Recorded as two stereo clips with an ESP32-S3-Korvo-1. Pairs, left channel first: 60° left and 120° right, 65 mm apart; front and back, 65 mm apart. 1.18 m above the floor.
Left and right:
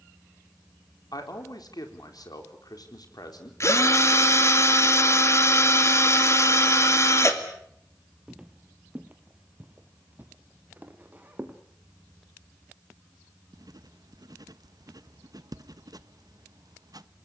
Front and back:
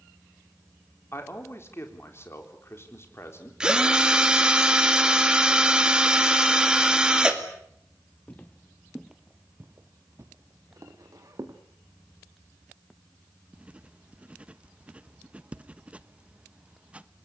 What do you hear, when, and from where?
1.1 s a man speaking: 50° left, 3.5 m
3.6 s a drill: 105° left, 2 m
8.3 s footsteps: 50° right, 1.5 m; by 11.6 s 175° left, 2.5 m
13.5 s writing: 110° right, 0.8 m